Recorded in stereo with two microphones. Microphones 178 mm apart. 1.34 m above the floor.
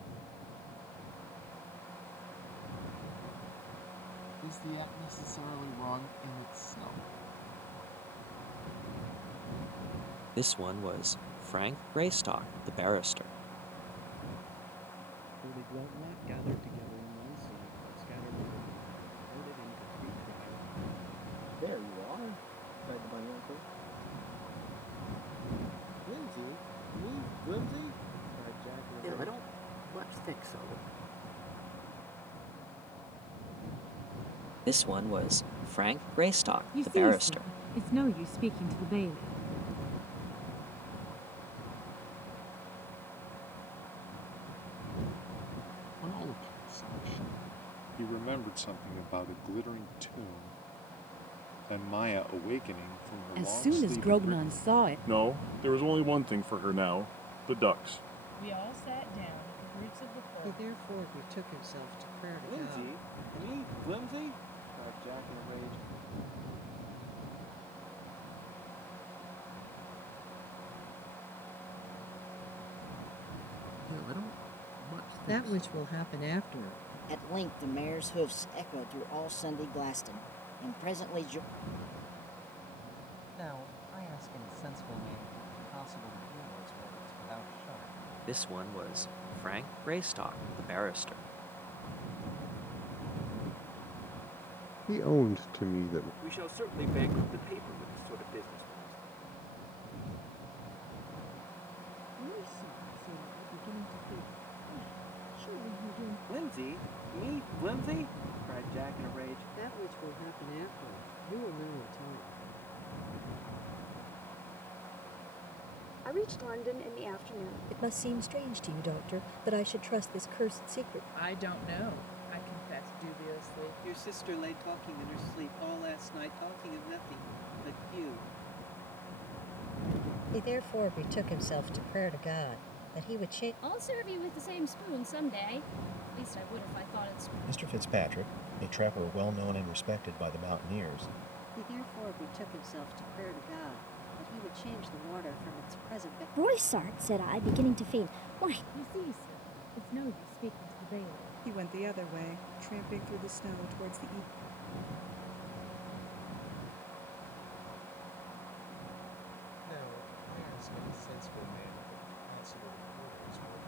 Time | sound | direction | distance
4.4 | a man speaking | 35° left (ahead or behind) | ?
10.4 | a man speaking | 35° right (ahead or behind) | ?
15.4 | a man speaking | 75° right (ahead or behind) | ?
21.6 | a man speaking | 35° right (ahead or behind) | ?
26.1 | a man speaking | 25° right (ahead or behind) | ?
29.0 | a man speaking | 20° right (ahead or behind) | ?
34.7 | a man speaking | 40° right (ahead or behind) | ?
36.7 | a woman speaking | 5° right (ahead or behind) | ?
46.0 | a man speaking | 35° left (ahead or behind) | ?
48.0 | a man speaking | 45° left (ahead or behind) | ?
53.4 | a woman speaking | 55° right (ahead or behind) | ?
55.1 | a man speaking | 30° right (ahead or behind) | ?
58.4 | a woman speaking | 50° left (ahead or behind) | ?
60.4 | a woman speaking | 75° right (ahead or behind) | ?
62.5 | a man speaking | 35° right (ahead or behind) | ?
73.9 | a man speaking | 25° right (ahead or behind) | ?
75.3 | a woman speaking | 85° left | ?
77.1 | a man speaking | 45° left (ahead or behind) | ?
83.3 | a man speaking | centre (ahead or behind) | ?
88.3 | a man speaking | 10° right (ahead or behind) | ?
94.9 | a man speaking | 20° left (ahead or behind) | ?
96.2 | a man speaking | 15° right (ahead or behind) | ?
102.2 | a woman speaking | 50° right (ahead or behind) | ?
106.3 | a man speaking | 15° right (ahead or behind) | ?
109.6 | a woman speaking | 70° left (ahead or behind) | ?
116.0 | a woman speaking | 5° left (ahead or behind) | ?
117.7 | a woman speaking | 55° right (ahead or behind) | ?
121.2 | a woman speaking | 75° left (ahead or behind) | ?
123.8 | a man speaking | 70° left (ahead or behind) | ?
130.3 | a woman speaking | 55° left (ahead or behind) | ?
133.6 | a woman speaking | 70° left (ahead or behind) | ?
137.5 | a man speaking | 50° right (ahead or behind) | ?
141.6 | a woman speaking | centre (ahead or behind) | ?
146.4 | a woman speaking | 45° right (ahead or behind) | ?
148.7 | a woman speaking | 70° left (ahead or behind) | ?
151.4 | a woman speaking | 60° right (ahead or behind) | ?
159.7 | a man speaking | 85° left | ?